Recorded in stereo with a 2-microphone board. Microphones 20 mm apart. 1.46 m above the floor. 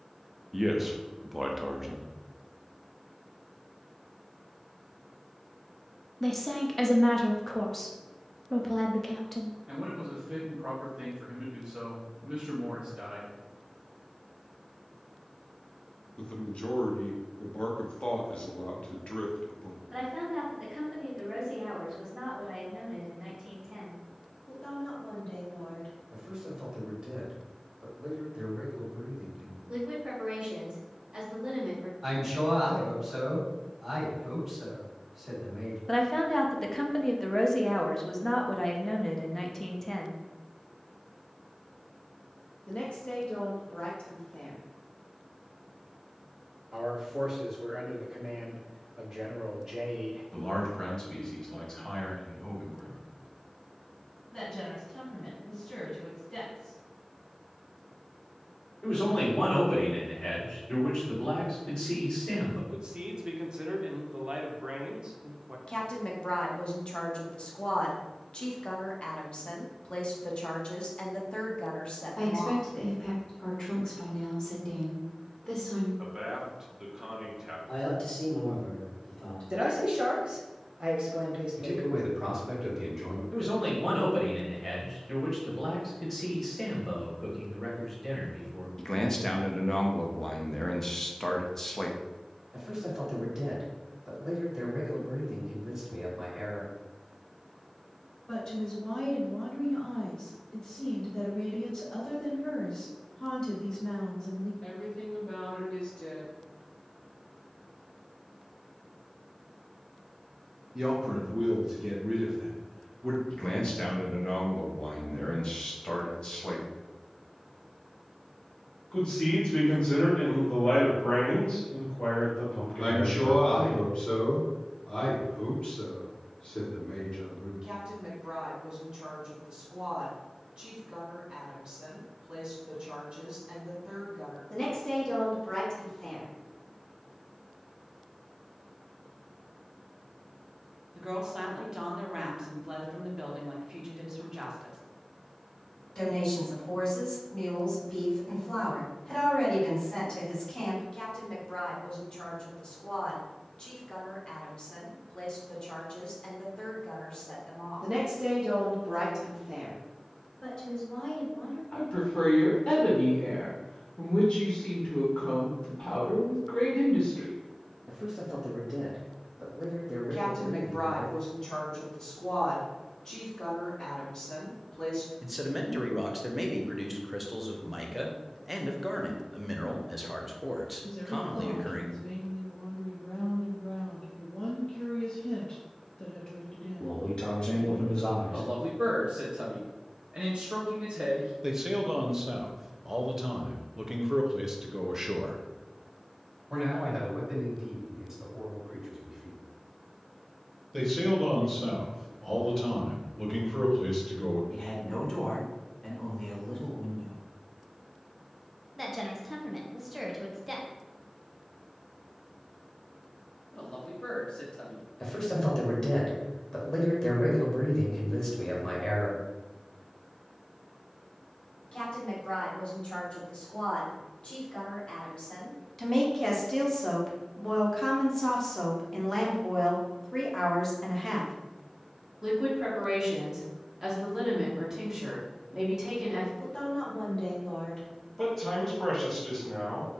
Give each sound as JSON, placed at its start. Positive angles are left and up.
{"t": 0.5, "sound": "a man speaking", "side_deg": -10, "distance_m": 0.5}
{"t": 6.2, "sound": "a woman speaking", "side_deg": 15, "distance_m": 0.6}
{"t": 9.7, "sound": "a man speaking", "side_deg": -60, "distance_m": 0.9}
{"t": 16.2, "sound": "a man speaking", "side_deg": 70, "distance_m": 0.7}
{"t": 19.9, "sound": "a woman speaking", "side_deg": -30, "distance_m": 1.3}
{"t": 24.5, "sound": "a woman speaking", "side_deg": 70, "distance_m": 2.0}
{"t": 26.1, "sound": "a man speaking", "side_deg": -45, "distance_m": 1.5}
{"t": 29.7, "sound": "a woman speaking", "side_deg": -45, "distance_m": 1.4}
{"t": 32.0, "sound": "a man speaking", "side_deg": -10, "distance_m": 1.7}
{"t": 35.9, "sound": "a woman speaking", "side_deg": 20, "distance_m": 0.5}
{"t": 42.7, "sound": "a woman speaking", "side_deg": 75, "distance_m": 0.6}
{"t": 46.7, "sound": "a man speaking", "side_deg": -20, "distance_m": 1.4}
{"t": 50.3, "sound": "a man speaking", "side_deg": 35, "distance_m": 1.0}
{"t": 54.3, "sound": "a woman speaking", "side_deg": 25, "distance_m": 1.4}
{"t": 58.8, "sound": "a man speaking", "side_deg": 55, "distance_m": 1.9}
{"t": 62.7, "sound": "a man speaking", "side_deg": -45, "distance_m": 0.7}
{"t": 65.7, "sound": "a woman speaking", "side_deg": 55, "distance_m": 0.7}
{"t": 72.2, "sound": "a woman speaking", "side_deg": 30, "distance_m": 0.9}
{"t": 76.0, "sound": "a man speaking", "side_deg": -25, "distance_m": 0.9}
{"t": 77.7, "sound": "a man speaking", "side_deg": 55, "distance_m": 1.9}
{"t": 79.5, "sound": "a man speaking", "side_deg": -55, "distance_m": 1.1}
{"t": 81.6, "sound": "a man speaking", "side_deg": -15, "distance_m": 1.5}
{"t": 83.3, "sound": "a man speaking", "side_deg": 10, "distance_m": 1.2}
{"t": 88.8, "sound": "a man speaking", "side_deg": 25, "distance_m": 0.5}
{"t": 92.5, "sound": "a man speaking", "side_deg": -20, "distance_m": 1.8}
{"t": 98.3, "sound": "a woman speaking", "side_deg": 45, "distance_m": 1.9}
{"t": 104.6, "sound": "a woman speaking", "side_deg": 70, "distance_m": 1.5}
{"t": 110.8, "sound": "a man speaking", "side_deg": -25, "distance_m": 0.7}
{"t": 113.3, "sound": "a man speaking", "side_deg": 55, "distance_m": 1.0}
{"t": 118.9, "sound": "a man speaking", "side_deg": 85, "distance_m": 1.1}
{"t": 122.8, "sound": "a man speaking", "side_deg": 65, "distance_m": 1.6}
{"t": 127.6, "sound": "a woman speaking", "side_deg": -55, "distance_m": 1.6}
{"t": 134.5, "sound": "a woman speaking", "side_deg": 25, "distance_m": 1.9}
{"t": 140.9, "sound": "a woman speaking", "side_deg": -30, "distance_m": 0.9}
{"t": 145.9, "sound": "a woman speaking", "side_deg": 40, "distance_m": 1.9}
{"t": 150.9, "sound": "a woman speaking", "side_deg": 45, "distance_m": 1.2}
{"t": 157.8, "sound": "a woman speaking", "side_deg": -20, "distance_m": 0.8}
{"t": 160.4, "sound": "a woman speaking", "side_deg": 45, "distance_m": 1.8}
{"t": 161.7, "sound": "a woman speaking", "side_deg": 65, "distance_m": 0.9}
{"t": 167.9, "sound": "a man speaking", "side_deg": 0, "distance_m": 0.7}
{"t": 170.1, "sound": "a woman speaking", "side_deg": 35, "distance_m": 1.7}
{"t": 175.2, "sound": "a man speaking", "side_deg": -5, "distance_m": 0.5}
{"t": 180.8, "sound": "a woman speaking", "side_deg": 40, "distance_m": 0.6}
{"t": 186.8, "sound": "a man speaking", "side_deg": 50, "distance_m": 0.6}
{"t": 188.3, "sound": "a man speaking", "side_deg": -65, "distance_m": 0.9}
{"t": 191.4, "sound": "a man speaking", "side_deg": -25, "distance_m": 0.5}
{"t": 196.5, "sound": "a man speaking", "side_deg": -10, "distance_m": 1.7}
{"t": 200.7, "sound": "a man speaking", "side_deg": 15, "distance_m": 1.1}
{"t": 204.5, "sound": "a man speaking", "side_deg": 40, "distance_m": 1.1}
{"t": 208.8, "sound": "a woman speaking", "side_deg": -10, "distance_m": 0.7}
{"t": 213.5, "sound": "a man speaking", "side_deg": 60, "distance_m": 0.8}
{"t": 215.0, "sound": "a man speaking", "side_deg": 30, "distance_m": 1.2}
{"t": 221.7, "sound": "a woman speaking", "side_deg": 60, "distance_m": 1.8}
{"t": 225.8, "sound": "a woman speaking", "side_deg": 15, "distance_m": 0.9}
{"t": 232.2, "sound": "a woman speaking", "side_deg": -20, "distance_m": 1.3}
{"t": 236.4, "sound": "a woman speaking", "side_deg": 40, "distance_m": 1.4}
{"t": 238.2, "sound": "a man speaking", "side_deg": 15, "distance_m": 1.2}